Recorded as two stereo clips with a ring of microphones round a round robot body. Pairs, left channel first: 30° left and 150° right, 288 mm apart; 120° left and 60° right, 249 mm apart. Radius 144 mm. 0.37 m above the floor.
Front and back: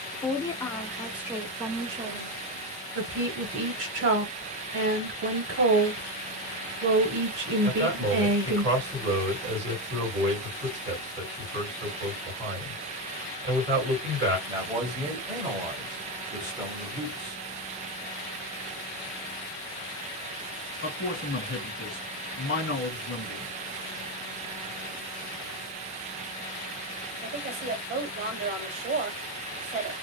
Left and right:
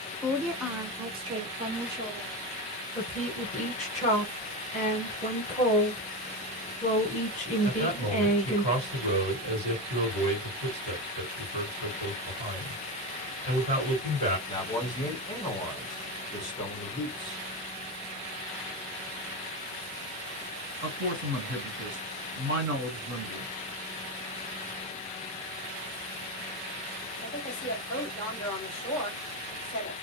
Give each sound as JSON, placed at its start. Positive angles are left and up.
{"t": 0.2, "sound": "a woman speaking", "azimuth_deg": 55, "distance_m": 0.9}
{"t": 3.0, "sound": "a woman speaking", "azimuth_deg": 175, "distance_m": 1.4}
{"t": 7.6, "sound": "a man speaking", "azimuth_deg": -115, "distance_m": 1.9}
{"t": 14.5, "sound": "a man speaking", "azimuth_deg": 160, "distance_m": 1.3}
{"t": 20.8, "sound": "a man speaking", "azimuth_deg": -20, "distance_m": 1.9}
{"t": 27.2, "sound": "a woman speaking", "azimuth_deg": -175, "distance_m": 1.4}